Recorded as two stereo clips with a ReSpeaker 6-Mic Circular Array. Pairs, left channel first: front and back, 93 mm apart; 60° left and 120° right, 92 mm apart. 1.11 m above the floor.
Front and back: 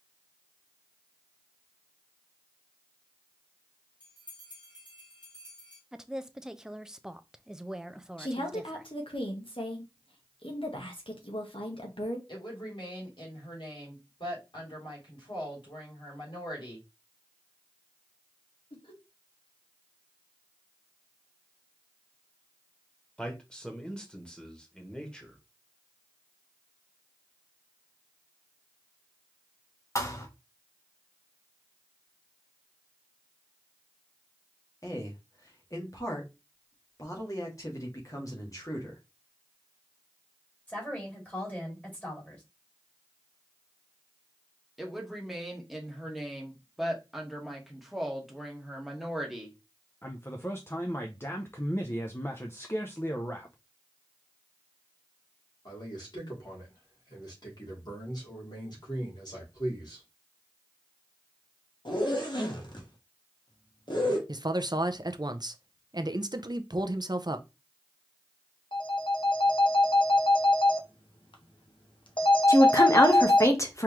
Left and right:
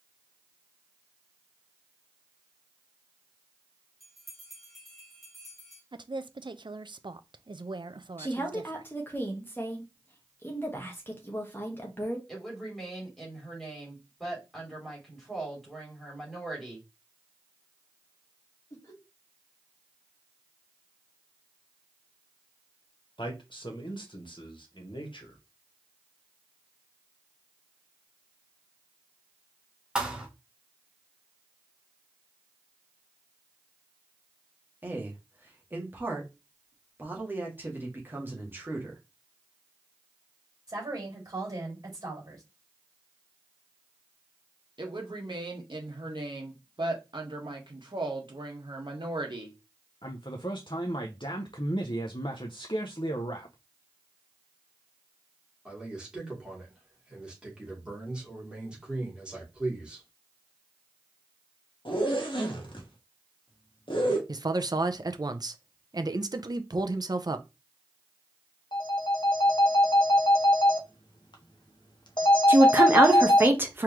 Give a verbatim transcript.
At this particular spot is where authority She held it out to the queen, saying, "In the basket you will find a bird." It would remain in her name, but under my control during her minority. Cite some instances in nature. A. In part, bodily activity becomes an intruder. Savareen had called in at Stolliver's. It would remain in her name, but under my control during her minority. And for the first time, my damned committee has mattered scarcely a rap. I lay a stick upon it, and the stick either burns or remains green as I please. His father saw it at once, and instantly pulled himself up. She would come out of her faint for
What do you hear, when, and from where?
4.0 s a bell: 30° right, 3 m
5.9 s a woman speaking: 95° right, 0.5 m
8.2 s a woman speaking: 5° right, 1.6 m
12.3 s a woman speaking: 30° right, 3 m
18.7 s laughter: 10° left, 1.9 m
23.2 s a man speaking: 80° left, 1.5 m
29.9 s a thud: 45° right, 1.2 m
34.8 s a man speaking: 55° right, 1.8 m
40.7 s a woman speaking: 70° right, 3 m
44.8 s a woman speaking: 90° right, 1.5 m
50.0 s a man speaking: 60° left, 0.6 m
55.6 s a man speaking: 40° right, 3 m
61.9 s a zipper: 35° left, 1.3 m
64.3 s a man speaking: 155° right, 0.6 m
68.7 s a phone ringing: 25° left, 1.0 m
72.5 s a woman speaking: 55° right, 1.1 m